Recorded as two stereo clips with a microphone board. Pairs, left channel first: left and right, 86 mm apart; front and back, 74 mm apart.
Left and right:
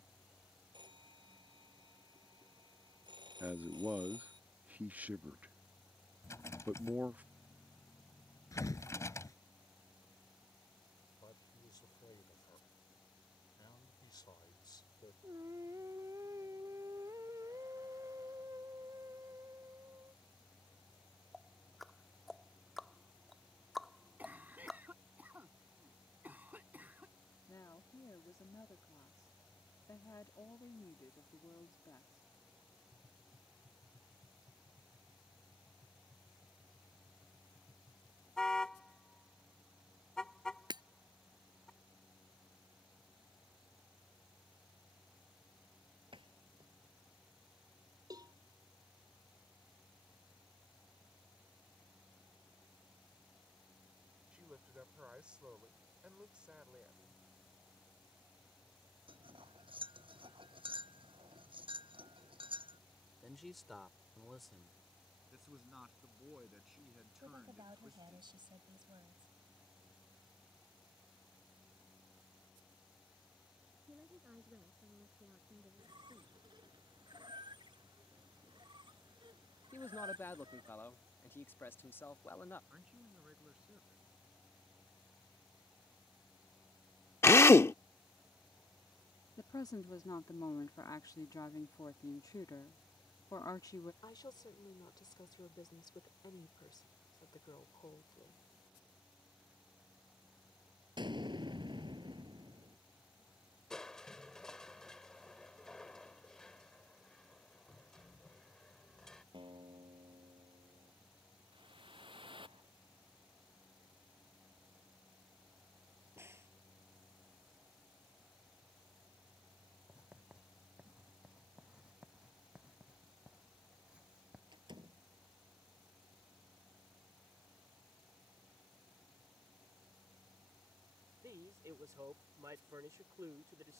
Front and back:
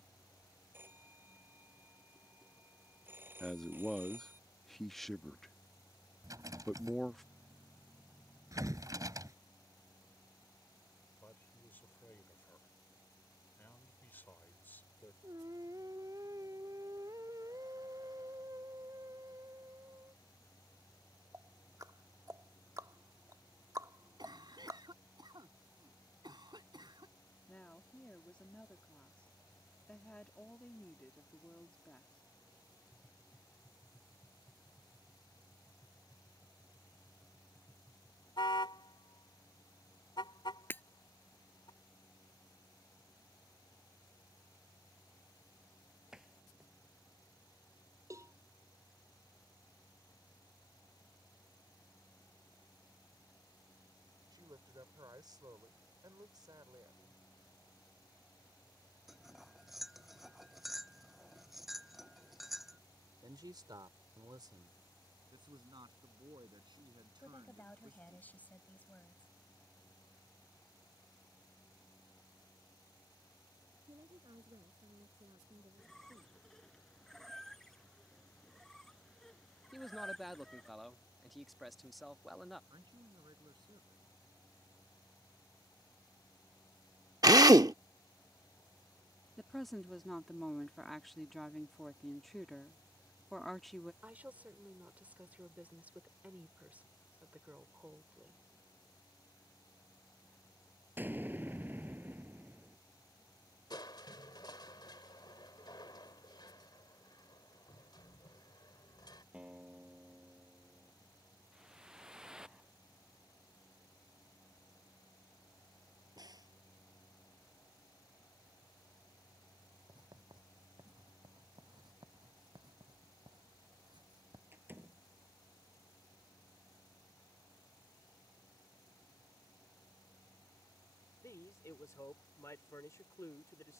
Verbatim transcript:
As it was, he shivered, but more. But he is afraid of her. And besides, that now here was another class that had all they needed of the world's best. She lifted up her eyes slowly and looked sadly at me. Then she stopped and listened. This was not the boy that she had turned. Twiddled about her head as she said these words. He let his eyes rest on the floor's indifferent feet. He was not a bad-looking fellow, and he expressed himself well enough. Aren't you in the regular circuit? The present was not the moment for actually driving forth the intruder, for Archie would... I shall certainly not discuss your business with any person, said the girl coldly. These, it was hoped, might furnish a clue to the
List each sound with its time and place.
0.7 s a phone ringing: 115° right
3.4 s a man speaking: 80° right
6.2 s a rattle: 145° left
8.5 s a thud: 140° left
11.2 s a man speaking: 65° left
15.2 s singing: 140° right
21.3 s ticking: straight behind
24.2 s a cough: 160° right
27.5 s a woman speaking: 65° left
32.9 s tapping: 125° right
38.4 s a car horn: 5° left
40.7 s breaking glass: 60° right
46.1 s a door slam: 95° right
48.1 s a cowbell: 135° right
54.3 s a man speaking: 165° right
59.1 s cutlery clinking: 90° right
63.2 s a man speaking: straight behind
65.3 s a man speaking: 175° right
67.2 s a woman speaking: 65° right
73.9 s a woman speaking: 170° right
75.8 s a squeak: 85° right
79.7 s a man speaking: 90° left
82.7 s a man speaking: 170° right
87.2 s a drill: 150° left
89.4 s a woman speaking: 90° left
94.0 s a woman speaking: 115° left
101.0 s an explosion: 115° right
103.7 s crushing: 5° left
109.3 s a guitar: 105° right
111.5 s a whoosh: 100° right
116.2 s a crack: 150° right
119.9 s writing: 170° right
124.5 s a door slam: 115° right
131.2 s a man speaking: 45° right